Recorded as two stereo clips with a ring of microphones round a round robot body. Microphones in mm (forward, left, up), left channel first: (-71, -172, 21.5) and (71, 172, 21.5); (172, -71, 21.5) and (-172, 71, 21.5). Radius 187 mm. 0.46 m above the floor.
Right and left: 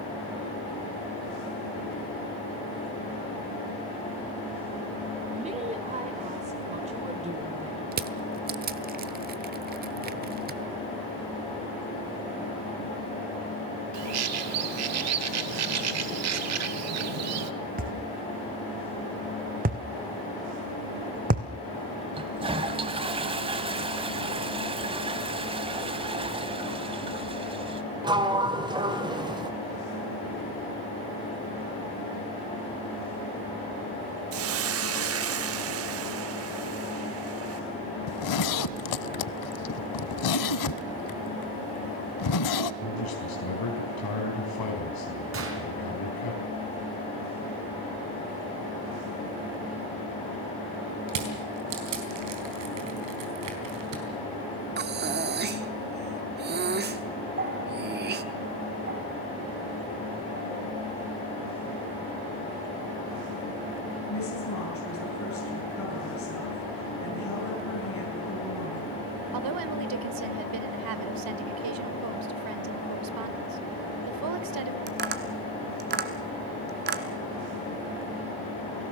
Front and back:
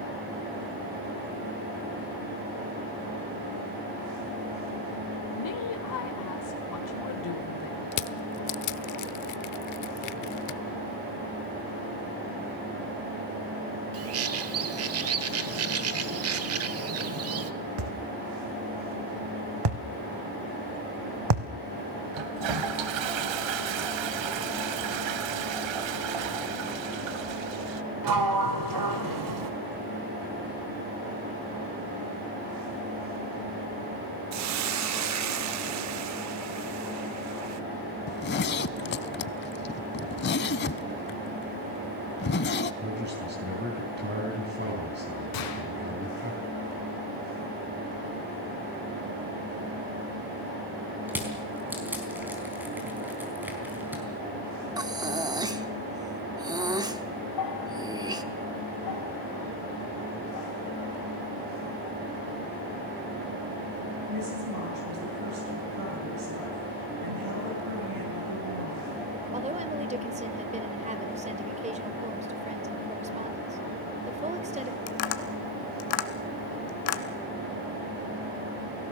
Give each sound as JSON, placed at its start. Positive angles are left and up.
{"t": 5.3, "sound": "a woman speaking", "azimuth_deg": 0, "distance_m": 1.9}
{"t": 7.9, "sound": "crushing", "azimuth_deg": 5, "distance_m": 0.9}
{"t": 13.9, "sound": "a bird", "azimuth_deg": 110, "distance_m": 1.3}
{"t": 17.8, "sound": "a thud", "azimuth_deg": 135, "distance_m": 1.5}
{"t": 22.1, "sound": "a toilet flushing", "azimuth_deg": 145, "distance_m": 1.2}
{"t": 28.0, "sound": "a sliding door", "azimuth_deg": 145, "distance_m": 2.0}
{"t": 34.3, "sound": "a hiss", "azimuth_deg": 115, "distance_m": 0.6}
{"t": 38.1, "sound": "a zipper", "azimuth_deg": -80, "distance_m": 0.5}
{"t": 42.8, "sound": "a man speaking", "azimuth_deg": -140, "distance_m": 4.5}
{"t": 45.3, "sound": "a gunshot", "azimuth_deg": 10, "distance_m": 5.0}
{"t": 51.1, "sound": "crushing", "azimuth_deg": 70, "distance_m": 4.0}
{"t": 54.8, "sound": "breathing", "azimuth_deg": 90, "distance_m": 1.0}
{"t": 57.4, "sound": "a bell", "azimuth_deg": 5, "distance_m": 3.0}
{"t": 64.1, "sound": "a woman speaking", "azimuth_deg": -165, "distance_m": 9.5}
{"t": 69.3, "sound": "a woman speaking", "azimuth_deg": 85, "distance_m": 1.4}
{"t": 74.9, "sound": "tapping", "azimuth_deg": 5, "distance_m": 1.7}